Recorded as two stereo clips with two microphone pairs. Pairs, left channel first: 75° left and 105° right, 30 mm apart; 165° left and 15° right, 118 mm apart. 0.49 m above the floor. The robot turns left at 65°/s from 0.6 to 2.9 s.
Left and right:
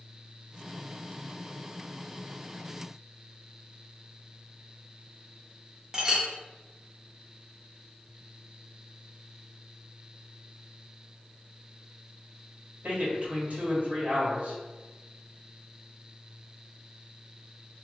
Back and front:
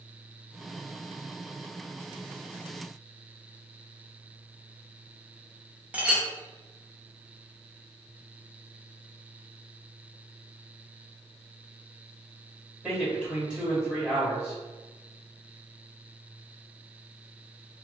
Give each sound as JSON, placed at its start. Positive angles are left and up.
{"t": 5.9, "sound": "a clink", "azimuth_deg": -70, "distance_m": 0.5}
{"t": 12.8, "sound": "a man speaking", "azimuth_deg": -100, "distance_m": 1.5}